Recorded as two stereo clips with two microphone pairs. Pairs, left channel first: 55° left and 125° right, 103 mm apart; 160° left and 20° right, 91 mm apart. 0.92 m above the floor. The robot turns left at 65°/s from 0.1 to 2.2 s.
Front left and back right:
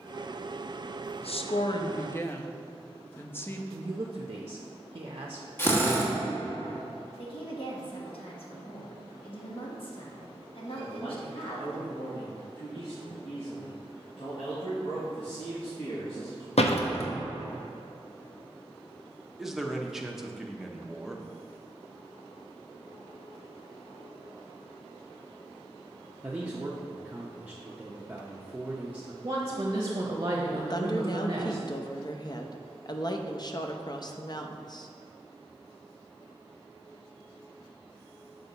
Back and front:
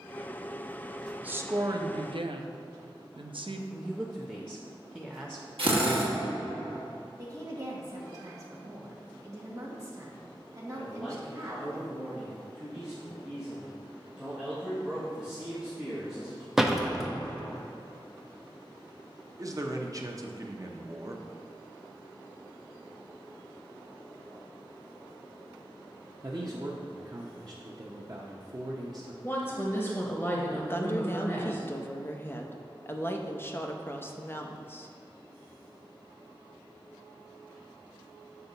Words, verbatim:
Scoring began. And see, when you looked at these, he asked. They came again several times before, into the month's time, and not finished half. Out of the morning, to east and easily, till Eldred broke the sea of spears as it came. Is there any chance of getting any more? Now these work were accomplished within about four days. Once when this one alighted on thunder now peaked over their head, and lightning shot across the mountains.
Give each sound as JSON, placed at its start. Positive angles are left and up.
{"t": 1.2, "sound": "a woman speaking", "azimuth_deg": 55, "distance_m": 0.5}
{"t": 3.7, "sound": "a woman speaking", "azimuth_deg": -95, "distance_m": 0.5}
{"t": 5.6, "sound": "a drill", "azimuth_deg": -10, "distance_m": 1.2}
{"t": 7.2, "sound": "a woman speaking", "azimuth_deg": 30, "distance_m": 1.2}
{"t": 10.8, "sound": "a man speaking", "azimuth_deg": 65, "distance_m": 1.4}
{"t": 16.6, "sound": "a door slam", "azimuth_deg": 65, "distance_m": 0.7}
{"t": 19.4, "sound": "a man speaking", "azimuth_deg": -40, "distance_m": 0.6}
{"t": 26.2, "sound": "a man speaking", "azimuth_deg": -50, "distance_m": 0.6}
{"t": 29.2, "sound": "a woman speaking", "azimuth_deg": -150, "distance_m": 0.8}
{"t": 30.7, "sound": "a woman speaking", "azimuth_deg": 95, "distance_m": 0.6}